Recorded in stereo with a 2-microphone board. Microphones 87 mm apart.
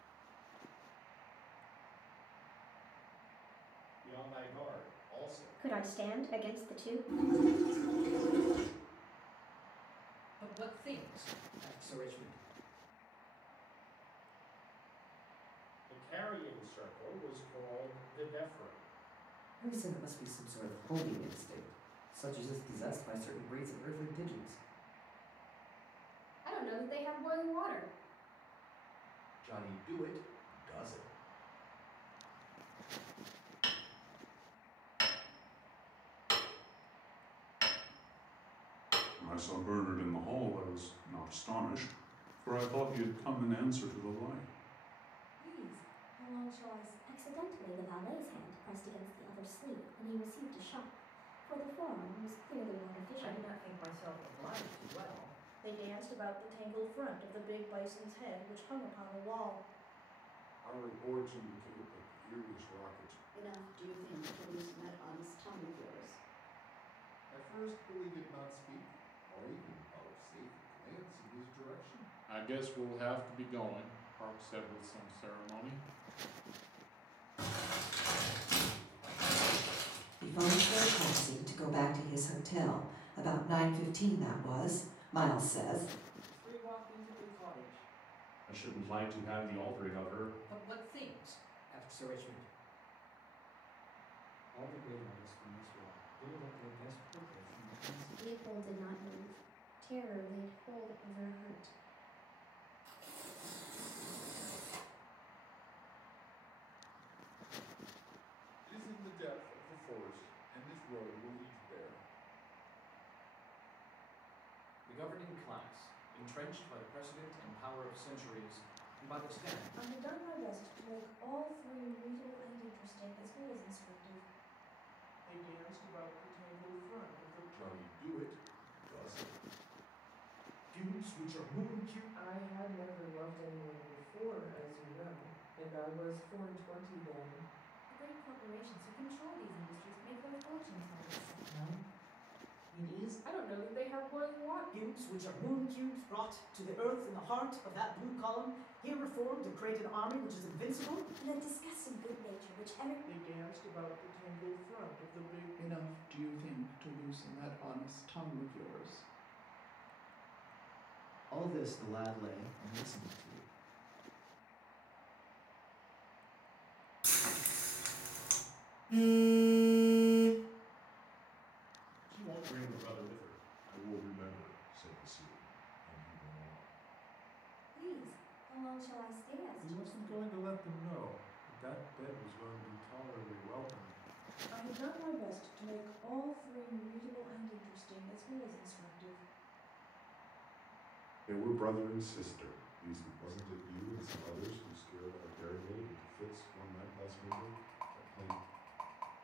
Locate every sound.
4.0 s a man speaking: 40° left (ahead or behind), 1.3 m; by 5.5 s 50° left (ahead or behind), 1.8 m
5.6 s a woman speaking: 15° right (ahead or behind), 0.6 m
7.1 s a splash: 45° left (ahead or behind), 1.4 m
10.4 s a man speaking: 15° right (ahead or behind), 1.2 m
15.9 s a man speaking: 65° left (ahead or behind), 1.7 m
19.6 s a man speaking: 25° left (ahead or behind), 1.0 m
26.4 s a woman speaking: 55° left (ahead or behind), 1.9 m
29.4 s a man speaking: 15° left (ahead or behind), 1.3 m
33.6 s hammering: 45° left (ahead or behind), 1.1 m
39.2 s a man speaking: 5° right (ahead or behind), 0.7 m
45.4 s a woman speaking: 65° left (ahead or behind), 1.9 m
47.1 s a woman speaking: 40° left (ahead or behind), 1.6 m
53.2 s a man speaking: 5° left (ahead or behind), 1.1 m
55.6 s a woman speaking: 30° right (ahead or behind), 0.8 m
60.6 s a man speaking: 55° left (ahead or behind), 1.8 m
63.3 s a woman speaking: 20° right (ahead or behind), 1.1 m
67.3 s a man speaking: 25° left (ahead or behind), 0.9 m
72.3 s a man speaking: 5° left (ahead or behind), 0.6 m
77.4 s crumpling: 40° left (ahead or behind), 1.1 m
80.2 s a woman speaking: 50° left (ahead or behind), 1.4 m
86.3 s a man speaking: 25° right (ahead or behind), 0.8 m
88.5 s a man speaking: 5° left (ahead or behind), 1.5 m
90.5 s a man speaking: 40° left (ahead or behind), 1.5 m
94.5 s a man speaking: 45° left (ahead or behind), 1.7 m
98.2 s a woman speaking: 30° right (ahead or behind), 0.9 m
102.8 s tearing paper: 35° right (ahead or behind), 0.7 m
108.7 s a man speaking: 40° left (ahead or behind), 1.5 m
114.9 s a man speaking: 15° left (ahead or behind), 1.2 m
119.8 s a woman speaking: 40° left (ahead or behind), 1.3 m
125.2 s a woman speaking: 45° left (ahead or behind), 1.6 m
127.5 s a man speaking: 25° left (ahead or behind), 1.2 m
130.7 s a man speaking: 10° left (ahead or behind), 1.3 m
132.2 s a woman speaking: 35° left (ahead or behind), 1.1 m
137.9 s a woman speaking: 25° right (ahead or behind), 0.8 m
141.5 s a woman speaking: 55° left (ahead or behind), 1.6 m
143.2 s a woman speaking: 25° left (ahead or behind), 1.1 m
144.7 s a man speaking: 60° left (ahead or behind), 1.9 m
151.2 s a woman speaking: 65° left (ahead or behind), 1.8 m
153.1 s a woman speaking: 15° right (ahead or behind), 1.0 m
155.6 s a woman speaking: 15° right (ahead or behind), 0.7 m
161.3 s a man speaking: 5° left (ahead or behind), 0.7 m
167.0 s frying: 20° right (ahead or behind), 0.9 m
168.9 s a phone buzzing: 20° left (ahead or behind), 1.0 m
172.1 s a man speaking: 35° left (ahead or behind), 1.6 m
173.7 s a man speaking: 15° left (ahead or behind), 1.5 m
177.8 s a woman speaking: 40° left (ahead or behind), 1.3 m
179.6 s a man speaking: 5° right (ahead or behind), 0.6 m
184.5 s a woman speaking: 10° right (ahead or behind), 0.7 m
191.3 s a man speaking: 15° right (ahead or behind), 1.1 m
193.2 s a man speaking: 25° left (ahead or behind), 1.1 m
197.3 s a rattle: 10° right (ahead or behind), 0.6 m